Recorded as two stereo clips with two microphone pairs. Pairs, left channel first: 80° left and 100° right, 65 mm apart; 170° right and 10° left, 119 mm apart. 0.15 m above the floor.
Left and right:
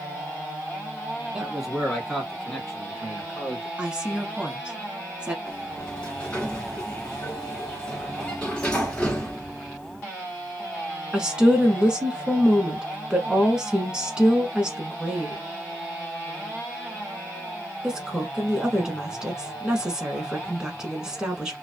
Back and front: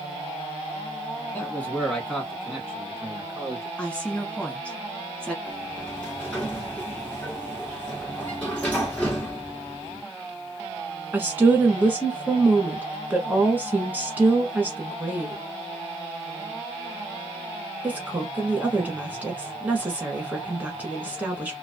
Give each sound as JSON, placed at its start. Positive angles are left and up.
{"t": 1.3, "sound": "a man speaking", "azimuth_deg": -155, "distance_m": 1.4}
{"t": 3.8, "sound": "a woman speaking", "azimuth_deg": -115, "distance_m": 1.0}
{"t": 5.5, "sound": "a sliding door", "azimuth_deg": 130, "distance_m": 1.7}
{"t": 11.1, "sound": "a woman speaking", "azimuth_deg": -45, "distance_m": 1.1}
{"t": 17.8, "sound": "a woman speaking", "azimuth_deg": -45, "distance_m": 1.1}